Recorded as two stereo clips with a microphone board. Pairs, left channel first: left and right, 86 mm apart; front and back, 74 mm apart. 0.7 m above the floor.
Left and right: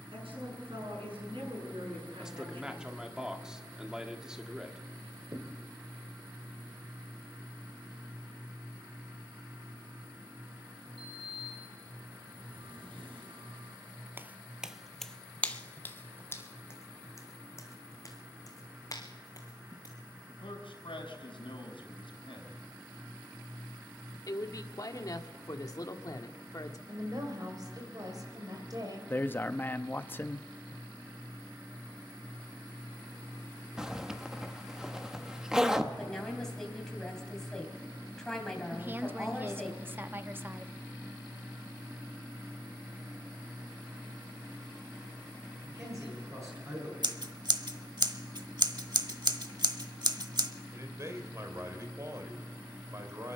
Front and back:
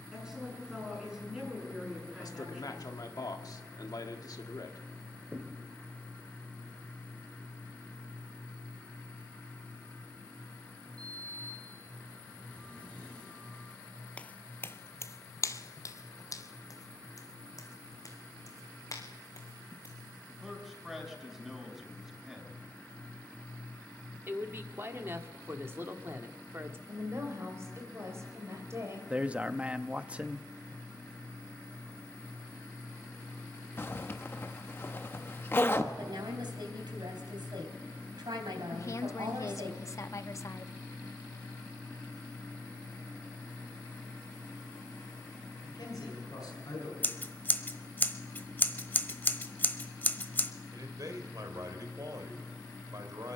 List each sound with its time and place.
0.1 s a woman speaking: 100° right, 8.5 m
2.2 s a man speaking: 10° right, 1.7 m
5.3 s a thud: 120° right, 1.4 m
11.0 s a sliding door: 75° right, 7 m
14.2 s footsteps: 55° right, 0.7 m; by 19.9 s 45° left, 3 m
20.3 s a man speaking: 95° left, 5.5 m
24.3 s a man speaking: 130° left, 1.5 m
26.9 s a woman speaking: 130° right, 3.5 m
29.1 s a man speaking: 130° left, 0.6 m
33.8 s a zipper: 15° right, 1.1 m
36.0 s a woman speaking: 175° left, 4 m
38.7 s a woman speaking: 30° right, 0.7 m
45.6 s a man speaking: 35° right, 8.5 m
47.0 s scissors: 60° right, 0.9 m
50.7 s a man speaking: 145° right, 3 m